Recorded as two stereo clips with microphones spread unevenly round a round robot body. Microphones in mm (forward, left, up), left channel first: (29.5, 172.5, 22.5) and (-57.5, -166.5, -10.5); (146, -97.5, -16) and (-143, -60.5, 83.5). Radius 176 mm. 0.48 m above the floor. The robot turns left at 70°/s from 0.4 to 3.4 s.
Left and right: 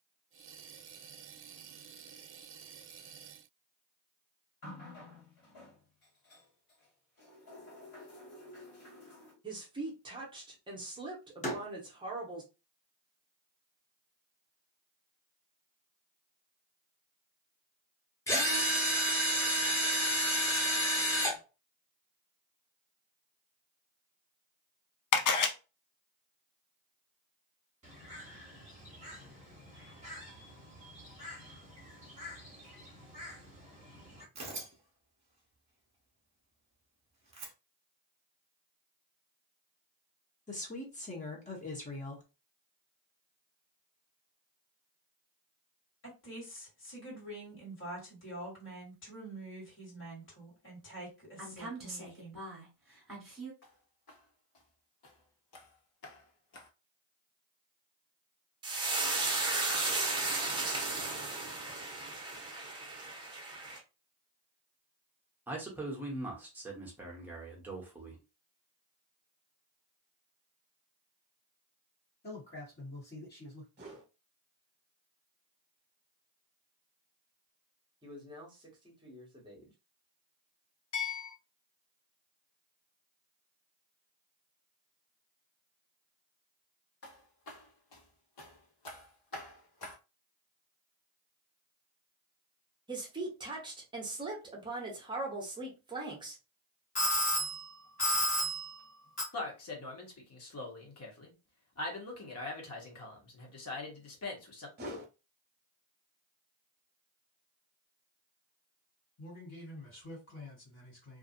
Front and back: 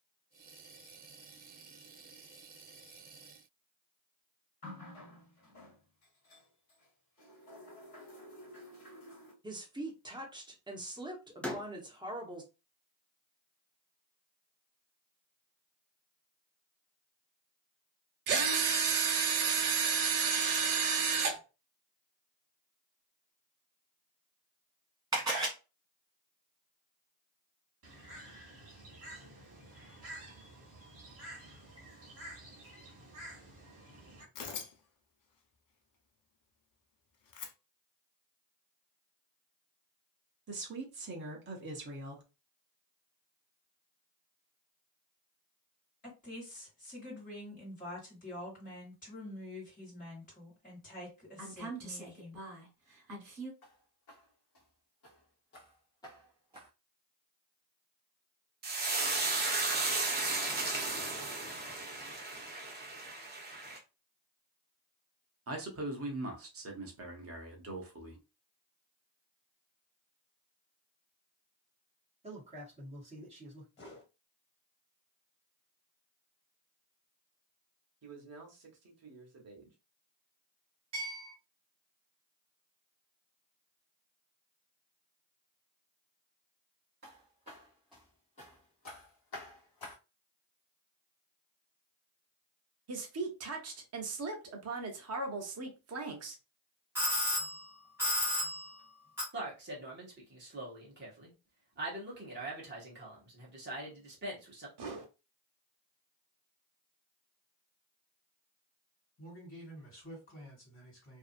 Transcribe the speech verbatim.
His feet touched and slipped upon its horrible... The Sweet Singer of Israel. At this, Sigurd-Ring invited the old man to remove his mantle and take a seat. I've come to say goodbye, and few... I suppose we must, said Miss Berengaria dolefully. Fellow craftsmen will see that she is looking. He was now sixty-three years of age. His feet touched and slipped upon its horrible sleek flanks. Clark, said Norman, speaking slowly and carefully. I've been looking at our advertising columns and have decided to dispense with something. Morgan gave him a swift glance and then exclaimed,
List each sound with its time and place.
4.6 s a running tap: 45° left, 1.5 m
9.4 s a woman speaking: 80° right, 0.7 m
11.4 s a door slam: 20° left, 0.5 m
18.3 s a drill: 160° left, 0.8 m
25.1 s a camera shutter: 105° left, 0.6 m
27.8 s a bird: 155° right, 1.4 m
34.4 s tearing paper: 30° right, 0.8 m
40.5 s a woman speaking: 125° left, 0.8 m
46.0 s a woman speaking: 25° left, 1.8 m
51.4 s a woman speaking: 175° left, 1.6 m
53.6 s footsteps: 35° left, 1.6 m; by 56.7 s 125° left, 0.6 m
58.6 s frying: 135° right, 0.8 m
65.5 s a man speaking: 170° right, 0.8 m
72.2 s a man speaking: 85° left, 1.3 m
73.8 s a whoosh: 45° right, 1.2 m
78.0 s a man speaking: 165° right, 1.1 m
80.9 s a bell: 120° left, 1.3 m
87.0 s footsteps: 125° left, 1.3 m; by 90.0 s 25° left, 1.7 m
92.9 s a woman speaking: 160° right, 0.8 m
97.0 s a doorbell: 45° left, 1.7 m
99.3 s a man speaking: 110° left, 1.0 m
104.8 s a whoosh: 170° right, 0.7 m
109.2 s a man speaking: 35° left, 2 m